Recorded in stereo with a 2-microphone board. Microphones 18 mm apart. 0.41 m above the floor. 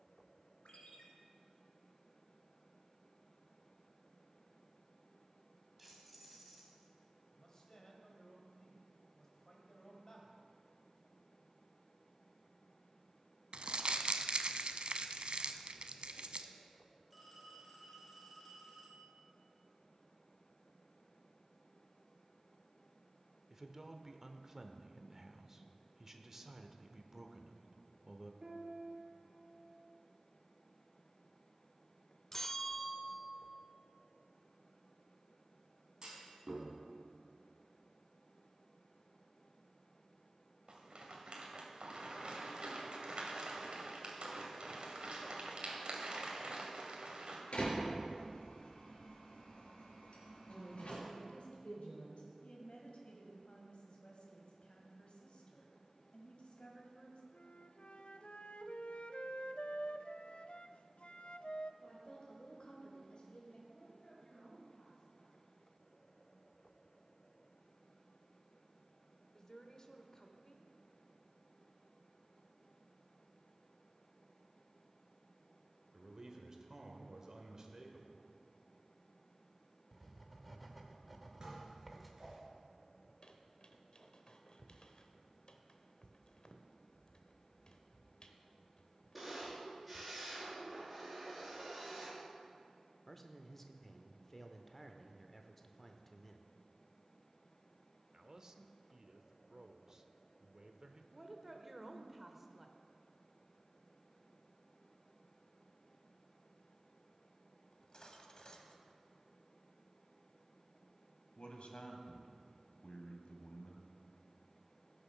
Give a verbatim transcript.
Must stand on your own feet. Must fight their own battle. If a dog be uncleanly in the house, he should decidedly be broken of it, while the with the strictest vigilance, he had meditated upon Missus Westgate's account of her sister, and he discovered for his... Oh, I felt a little comforted as we had met going around her own house. Is there any sort of company? The relief in his tone was unmistakable. Parson and his companion failed entirely in their efforts to find the two men. Alice and Edith rose and waved their hands. What about your own past life? What has happened? Queried the women.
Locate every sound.
0.7 s a ringtone: 80° left, 2.5 m
5.8 s keys jangling: 10° right (ahead or behind), 2 m
7.3 s a man speaking: 35° left (ahead or behind), 2.5 m
13.5 s crumpling: 60° right (ahead or behind), 0.8 m
17.1 s a phone ringing: 5° left (ahead or behind), 4 m
23.5 s a man speaking: 15° right (ahead or behind), 1.0 m
28.4 s a piano: 50° right (ahead or behind), 3 m
32.3 s a bell: 20° left (ahead or behind), 0.5 m
36.0 s a clunk: 40° right (ahead or behind), 3 m
40.7 s a rattle: 60° right (ahead or behind), 2 m
47.5 s a door slam: 75° left (ahead or behind), 5 m
50.5 s a woman speaking: 80° left, 4.5 m
52.4 s a woman speaking: 65° left (ahead or behind), 1.9 m
57.3 s a flute: 85° left, 0.5 m
61.8 s a woman speaking: 50° left (ahead or behind), 2.0 m
63.7 s a woman speaking: 45° left (ahead or behind), 3.5 m
69.3 s a woman speaking: 35° left (ahead or behind), 1.3 m
75.9 s a man speaking: 25° right (ahead or behind), 1.7 m
79.9 s writing: 5° left (ahead or behind), 1.2 m
81.4 s dishes clattering: 40° right (ahead or behind), 4.5 m
83.0 s a squeak: 55° left (ahead or behind), 1.0 m
89.1 s a camera shutter: 10° right (ahead or behind), 6 m
93.1 s a man speaking: 20° left (ahead or behind), 0.7 m
98.1 s a man speaking: 25° right (ahead or behind), 0.9 m
101.1 s a woman speaking: 10° right (ahead or behind), 1.2 m
107.7 s cutlery clinking: 40° left (ahead or behind), 1.4 m
111.4 s a man speaking: 70° left (ahead or behind), 2 m